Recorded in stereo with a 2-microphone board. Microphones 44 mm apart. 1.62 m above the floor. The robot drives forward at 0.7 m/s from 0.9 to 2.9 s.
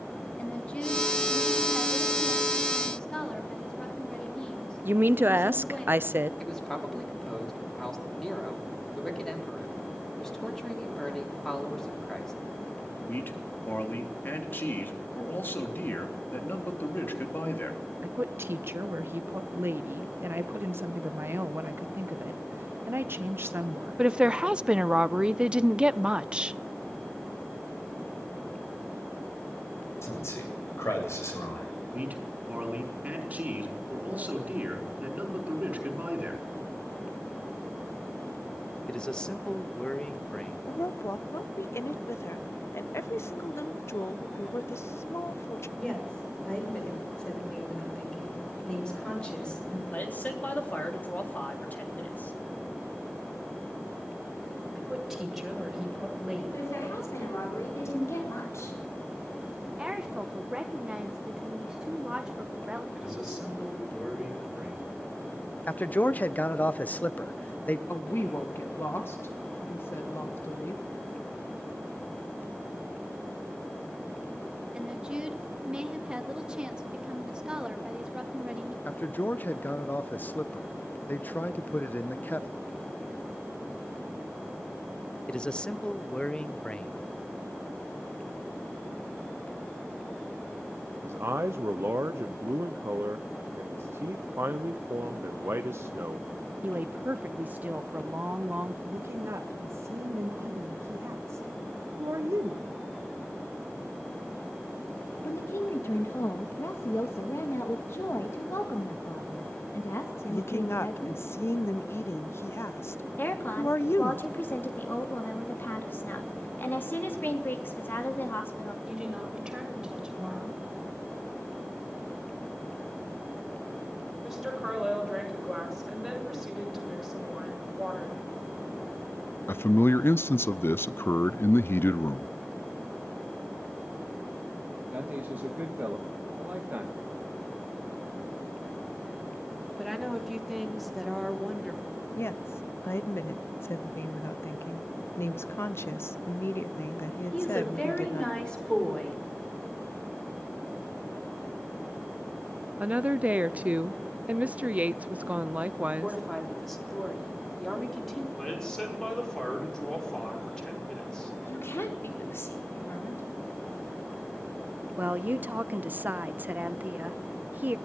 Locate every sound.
0.4 s a woman speaking: 25° left (ahead or behind), 3 m; by 5.8 s 15° left (ahead or behind), 4 m
4.8 s a woman speaking: 45° right (ahead or behind), 0.7 m
6.4 s a man speaking: 10° left (ahead or behind), 4.5 m
13.1 s a man speaking: 45° left (ahead or behind), 3 m
18.0 s a woman speaking: 55° right (ahead or behind), 1.3 m
24.0 s a woman speaking: 20° right (ahead or behind), 0.7 m
30.0 s a man speaking: 65° left (ahead or behind), 8.5 m
31.9 s a man speaking: 35° right (ahead or behind), 5 m
38.9 s a man speaking: 20° left (ahead or behind), 1.3 m
40.7 s a woman speaking: 65° left (ahead or behind), 0.8 m
45.8 s a woman speaking: 15° left (ahead or behind), 7 m
49.9 s a man speaking: 35° left (ahead or behind), 3.5 m
54.8 s a woman speaking: 5° right (ahead or behind), 7.5 m
56.5 s a woman speaking: 75° left (ahead or behind), 5 m
59.8 s a woman speaking: 15° right (ahead or behind), 1.3 m
63.0 s a man speaking: centre (ahead or behind), 7.5 m
65.7 s a man speaking: 35° left (ahead or behind), 0.9 m
67.9 s a woman speaking: 55° left (ahead or behind), 1.8 m
74.7 s a woman speaking: 20° right (ahead or behind), 2 m
78.8 s a man speaking: 40° left (ahead or behind), 0.8 m
85.3 s a man speaking: 20° left (ahead or behind), 0.6 m
91.0 s a man speaking: 60° right (ahead or behind), 0.8 m
96.6 s a woman speaking: 40° right (ahead or behind), 0.6 m
98.8 s a woman speaking: 80° right, 2 m
105.2 s a woman speaking: 65° left (ahead or behind), 1.7 m
110.3 s a woman speaking: 60° left (ahead or behind), 0.6 m
113.2 s a woman speaking: 45° left (ahead or behind), 3 m
118.8 s a woman speaking: 20° right (ahead or behind), 6.5 m
124.2 s a woman speaking: 5° right (ahead or behind), 7.5 m
129.5 s a man speaking: 55° left (ahead or behind), 0.5 m
134.9 s a man speaking: 40° right (ahead or behind), 1.3 m
139.8 s a woman speaking: centre (ahead or behind), 2 m
142.2 s a woman speaking: 60° left (ahead or behind), 0.8 m
147.3 s a woman speaking: 20° left (ahead or behind), 5 m
152.8 s a woman speaking: 30° right (ahead or behind), 0.6 m
156.0 s a woman speaking: centre (ahead or behind), 3.5 m
158.4 s a man speaking: 15° left (ahead or behind), 5.5 m
161.5 s a woman speaking: 60° left (ahead or behind), 4 m
165.0 s a woman speaking: 45° right (ahead or behind), 0.7 m